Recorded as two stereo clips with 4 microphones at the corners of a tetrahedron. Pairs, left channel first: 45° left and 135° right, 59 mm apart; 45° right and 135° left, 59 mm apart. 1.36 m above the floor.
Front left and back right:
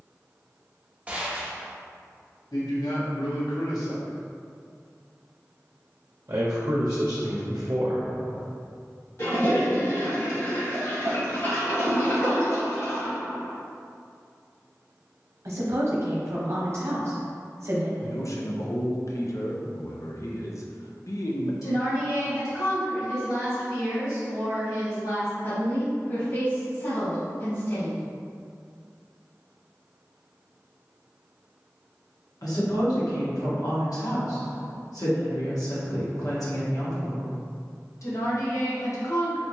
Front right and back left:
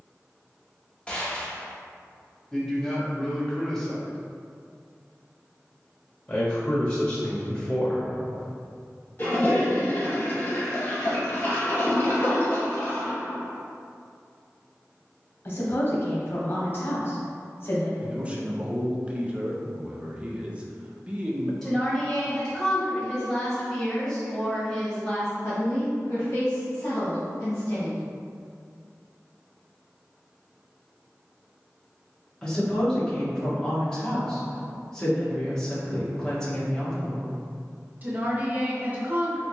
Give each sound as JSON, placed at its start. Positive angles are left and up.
{"t": 1.1, "sound": "a gunshot", "azimuth_deg": -95, "distance_m": 0.7}
{"t": 2.5, "sound": "a man speaking", "azimuth_deg": 35, "distance_m": 1.1}
{"t": 6.3, "sound": "a man speaking", "azimuth_deg": -105, "distance_m": 0.7}
{"t": 9.2, "sound": "a toilet flushing", "azimuth_deg": 5, "distance_m": 1.3}
{"t": 15.4, "sound": "a woman speaking", "azimuth_deg": -95, "distance_m": 0.9}
{"t": 18.0, "sound": "a man speaking", "azimuth_deg": 70, "distance_m": 0.5}
{"t": 21.6, "sound": "a woman speaking", "azimuth_deg": 40, "distance_m": 1.8}
{"t": 25.4, "sound": "a woman speaking", "azimuth_deg": -5, "distance_m": 1.1}
{"t": 32.4, "sound": "a woman speaking", "azimuth_deg": 35, "distance_m": 1.2}
{"t": 38.0, "sound": "a woman speaking", "azimuth_deg": 75, "distance_m": 0.9}